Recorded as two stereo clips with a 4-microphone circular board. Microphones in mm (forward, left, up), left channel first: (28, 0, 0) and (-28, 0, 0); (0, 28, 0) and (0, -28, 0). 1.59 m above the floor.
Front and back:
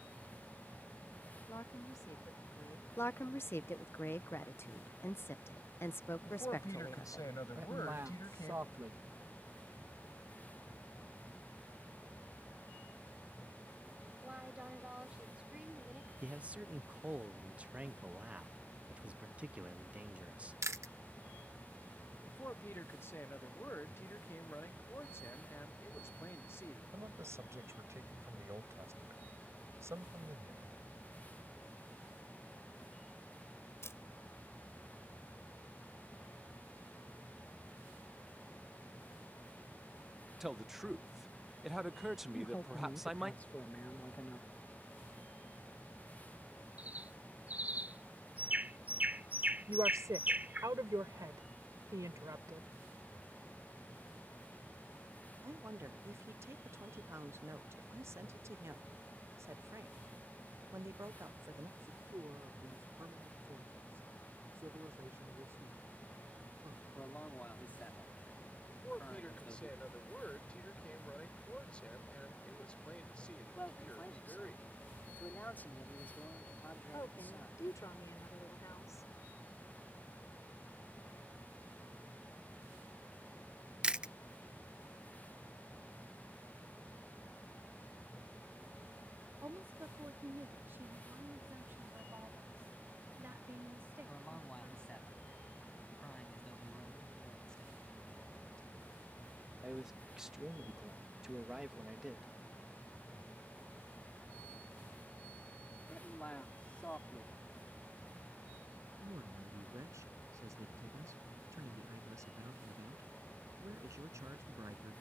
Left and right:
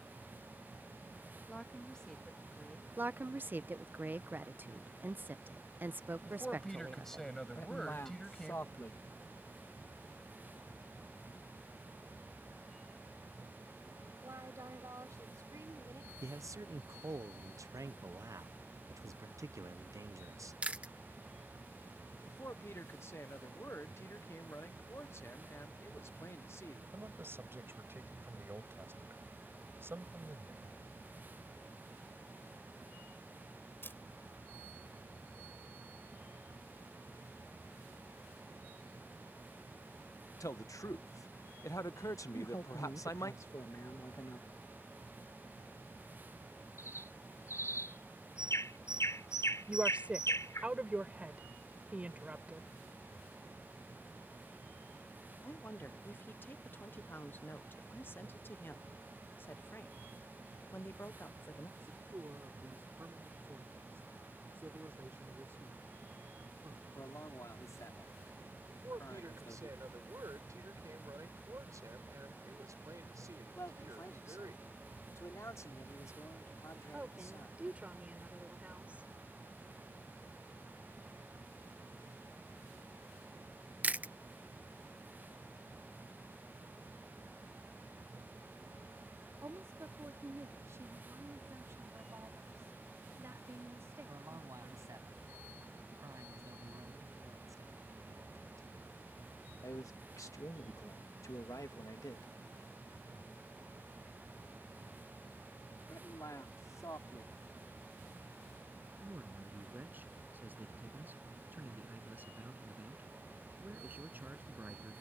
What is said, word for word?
Larkham received it with grave, Larkham received it with grave gratitude and sipped it and spoke Before respectfully Peter could say another word, Peter came softly. Why darn it all, she screamed at me. He had a certain cold and tranquil laugh, which was particularly dangerous. Before Peter could say another word, Peter came running towards him, and it was plain to see. Some of the subjects were taken from the Old Testament, some from the New. Tell the truth. It had occurred to me that perhaps I might for a man like another. You are sick, out of your head, he interrupted. I wonder if he'd take the twenty pound note if I sent it to him, said Frank, when they broke up for the next tour of these permanent forces. Civilization will see. For a long while he sat up. Before Peter could say another word, Peter came running towards him, and it was plain to see that well, Peter was very to announce him that he was going to Padre Oh, can you draw me another little house? Almost before he knew it, she had won the exemption of her fathers. That being a mistake. For a long while he sat up, crying as though he were in the woods. I was extremely glad to arrive when I did. Bretton laughed softly. Morning, you wretch, says Nicodemus, turning the eyeglass about in the bank. Where is your charge, the bridegroom?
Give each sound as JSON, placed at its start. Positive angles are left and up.
{"t": 1.5, "sound": "a woman speaking", "azimuth_deg": 10}
{"t": 3.0, "sound": "a woman speaking", "azimuth_deg": -40}
{"t": 6.2, "sound": "a man speaking", "azimuth_deg": 5}
{"t": 7.5, "sound": "a man speaking", "azimuth_deg": 135}
{"t": 14.2, "sound": "a woman speaking", "azimuth_deg": -110}
{"t": 16.2, "sound": "a man speaking", "azimuth_deg": -110}
{"t": 20.6, "sound": "chewing", "azimuth_deg": -155}
{"t": 22.2, "sound": "a man speaking", "azimuth_deg": 45}
{"t": 26.9, "sound": "a man speaking", "azimuth_deg": -140}
{"t": 33.8, "sound": "a camera shutter", "azimuth_deg": 40}
{"t": 40.4, "sound": "a man speaking", "azimuth_deg": 95}
{"t": 42.3, "sound": "a man speaking", "azimuth_deg": 65}
{"t": 46.8, "sound": "a bird", "azimuth_deg": 120}
{"t": 49.7, "sound": "a woman speaking", "azimuth_deg": -160}
{"t": 55.4, "sound": "a woman speaking", "azimuth_deg": 140}
{"t": 61.8, "sound": "a man speaking", "azimuth_deg": -135}
{"t": 67.0, "sound": "a man speaking", "azimuth_deg": 60}
{"t": 68.7, "sound": "a man speaking", "azimuth_deg": -70}
{"t": 73.5, "sound": "a man speaking", "azimuth_deg": 60}
{"t": 76.9, "sound": "a woman speaking", "azimuth_deg": -25}
{"t": 83.8, "sound": "chewing", "azimuth_deg": -120}
{"t": 89.4, "sound": "a woman speaking", "azimuth_deg": -130}
{"t": 94.1, "sound": "a man speaking", "azimuth_deg": -75}
{"t": 99.6, "sound": "a man speaking", "azimuth_deg": 100}
{"t": 105.9, "sound": "a man speaking", "azimuth_deg": 70}
{"t": 109.0, "sound": "a man speaking", "azimuth_deg": -150}